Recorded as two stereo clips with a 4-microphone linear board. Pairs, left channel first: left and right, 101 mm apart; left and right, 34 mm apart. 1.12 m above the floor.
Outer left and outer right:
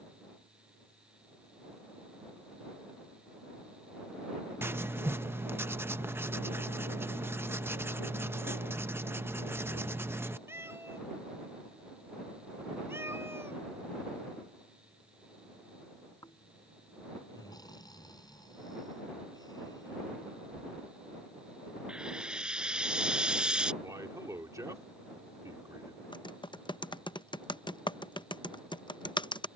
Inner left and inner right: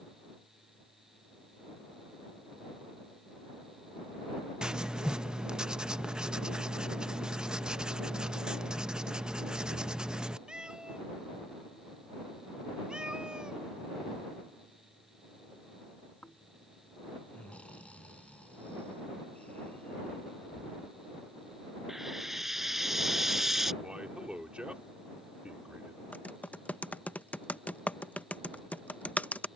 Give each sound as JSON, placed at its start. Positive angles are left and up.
{"t": 4.6, "sound": "writing", "side_deg": -25}
{"t": 10.5, "sound": "a cat meowing", "side_deg": -25}
{"t": 16.2, "sound": "snoring", "side_deg": 40}
{"t": 21.9, "sound": "frying", "side_deg": -10}
{"t": 23.8, "sound": "a man speaking", "side_deg": -35}
{"t": 26.1, "sound": "typing on a keyboard", "side_deg": 50}